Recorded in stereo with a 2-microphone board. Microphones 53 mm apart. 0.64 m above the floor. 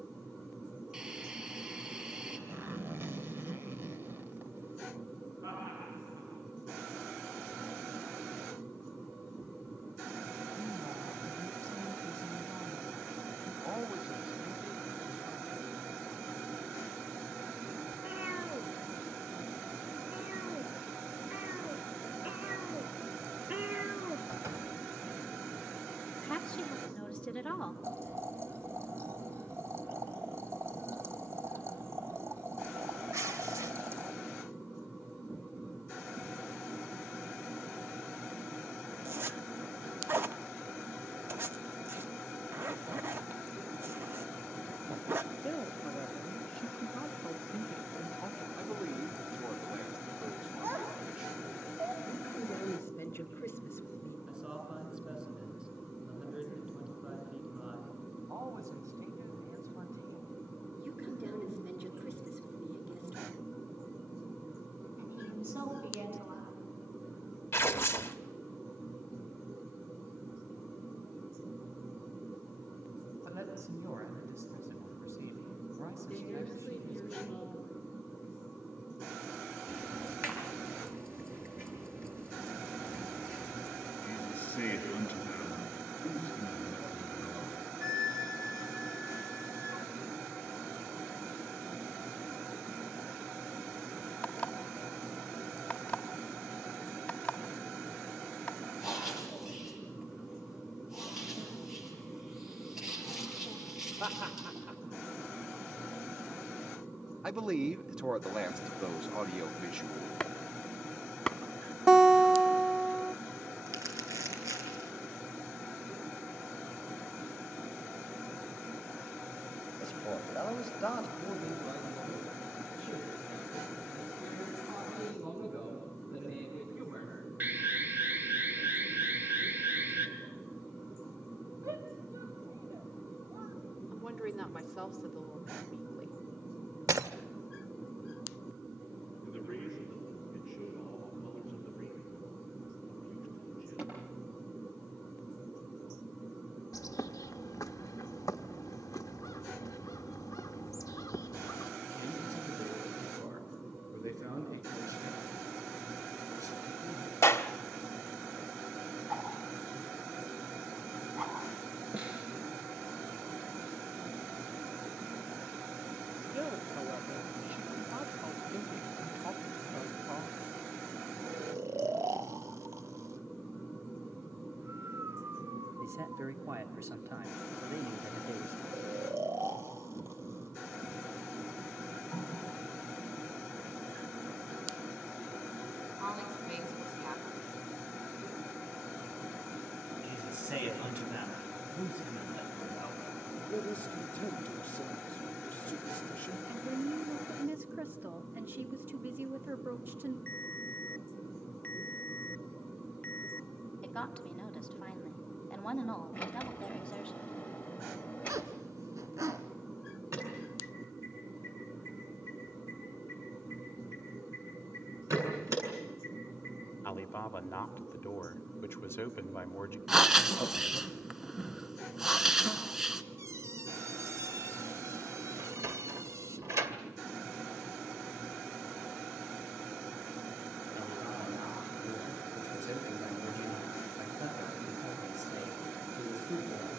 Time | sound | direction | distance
0.9 | a hiss | 20° right (ahead or behind) | 5.5 m
2.5 | a zipper | 45° right (ahead or behind) | 2 m
5.4 | laughter | 80° right | 8.5 m
10.6 | a woman speaking | 65° right (ahead or behind) | 4.5 m
13.6 | a man speaking | 20° right (ahead or behind) | 0.9 m
17.9 | a cat meowing | 35° right (ahead or behind) | 1.3 m
24.3 | a door slam | 65° right (ahead or behind) | 3 m
26.2 | a woman speaking | 20° left (ahead or behind) | 1.1 m
27.8 | boiling | 50° right (ahead or behind) | 3.5 m
33.1 | tearing paper | 70° right (ahead or behind) | 2.5 m
39.0 | a zipper | 45° right (ahead or behind) | 0.5 m
45.3 | a woman speaking | 10° left (ahead or behind) | 0.8 m
48.6 | a man speaking | 20° right (ahead or behind) | 1.6 m
50.6 | a child speaking | 45° right (ahead or behind) | 3 m
52.0 | a woman speaking | 45° left (ahead or behind) | 2.5 m
54.3 | a man speaking | 20° right (ahead or behind) | 8 m
58.3 | a man speaking | 75° right (ahead or behind) | 4.5 m
60.8 | a woman speaking | 40° right (ahead or behind) | 9.5 m
65.0 | a woman speaking | 40° right (ahead or behind) | 8 m
67.5 | tearing paper | 45° left (ahead or behind) | 1.1 m
73.2 | a man speaking | 60° right (ahead or behind) | 5 m
76.1 | a woman speaking | 15° left (ahead or behind) | 8.5 m
79.7 | ticking | 45° right (ahead or behind) | 5.5 m
84.0 | a man speaking | 25° left (ahead or behind) | 9 m
87.8 | a flute | 80° right | 2.5 m
94.2 | an alarm clock | 25° left (ahead or behind) | 1.2 m
98.8 | breathing | 10° right (ahead or behind) | 9 m
104.0 | laughter | 30° right (ahead or behind) | 2 m
107.2 | a man speaking | 15° right (ahead or behind) | 0.8 m
110.2 | chopping | 10° left (ahead or behind) | 1.0 m
111.9 | a guitar | 15° right (ahead or behind) | 0.5 m
113.7 | crumpling | 70° right (ahead or behind) | 4.5 m
119.8 | a man speaking | 15° left (ahead or behind) | 2.5 m
121.2 | a man speaking | 35° right (ahead or behind) | 6 m
127.4 | an alarm | 35° right (ahead or behind) | 2 m
131.6 | a shout | 70° right (ahead or behind) | 3.5 m
133.9 | a woman speaking | 10° right (ahead or behind) | 2.0 m
136.9 | breaking glass | 80° right | 1.0 m
139.2 | a man speaking | 15° right (ahead or behind) | 8 m
143.8 | tapping | 30° right (ahead or behind) | 8.5 m
146.7 | a bird | 85° left | 0.6 m
151.8 | a man speaking | 80° right | 7 m
157.2 | a clap | 55° left (ahead or behind) | 1.0 m
159.1 | a whoosh | 25° right (ahead or behind) | 6 m
161.9 | a snare drum | 20° right (ahead or behind) | 2 m
166.2 | a woman speaking | 30° right (ahead or behind) | 1.0 m
171.2 | snoring | 60° right (ahead or behind) | 0.5 m
175.8 | a man speaking | 55° right (ahead or behind) | 1.3 m
178.6 | snoring | 55° right (ahead or behind) | 2.5 m
182.1 | a running tap | 35° left (ahead or behind) | 3.5 m
186.0 | a woman speaking | 30° right (ahead or behind) | 5.5 m
190.0 | a man speaking | 30° right (ahead or behind) | 5.5 m
193.5 | a man speaking | 30° left (ahead or behind) | 1.5 m
196.5 | a woman speaking | 40° right (ahead or behind) | 1.1 m
200.3 | a ringtone | 25° left (ahead or behind) | 0.6 m
203.8 | a woman speaking | 20° left (ahead or behind) | 1.6 m
206.1 | a sliding door | 30° left (ahead or behind) | 1.5 m
208.2 | a zipper | 75° right (ahead or behind) | 1.5 m
210.1 | an alarm | 70° right (ahead or behind) | 7 m
216.8 | a man speaking | 45° left (ahead or behind) | 1.0 m
219.9 | breathing | 10° right (ahead or behind) | 1.0 m
223.2 | a squeak | 60° right (ahead or behind) | 1.1 m
225.4 | a sliding door | 65° right (ahead or behind) | 2 m
230.7 | a man speaking | 85° right | 9.5 m